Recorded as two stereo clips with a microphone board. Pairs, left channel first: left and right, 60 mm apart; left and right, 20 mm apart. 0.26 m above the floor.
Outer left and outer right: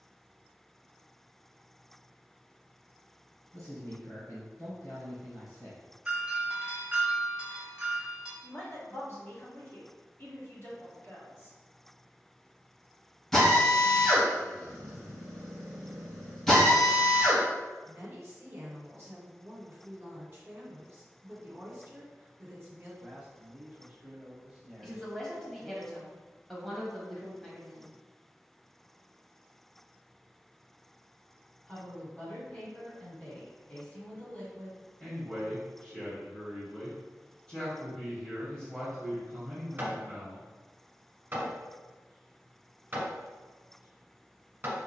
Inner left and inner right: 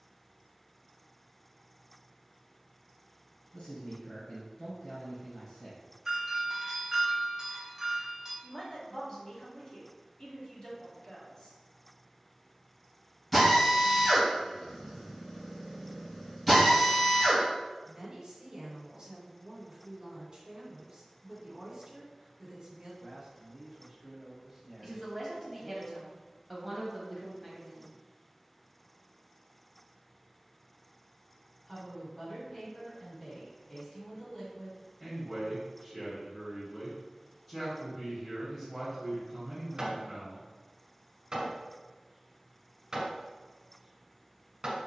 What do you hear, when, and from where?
3.5 s a man speaking: 60° left (ahead or behind), 1.9 m
6.0 s a doorbell: 20° right (ahead or behind), 1.3 m
8.4 s a woman speaking: 40° left (ahead or behind), 1.3 m
13.3 s a drill: 5° left (ahead or behind), 2.0 m
17.9 s a woman speaking: 45° right (ahead or behind), 1.9 m
23.0 s a man speaking: 20° right (ahead or behind), 1.3 m
24.8 s a woman speaking: 5° left (ahead or behind), 1.2 m
31.7 s a woman speaking: 25° left (ahead or behind), 1.9 m
35.0 s a man speaking: 15° left (ahead or behind), 1.5 m
39.8 s hammering: 35° right (ahead or behind), 1.2 m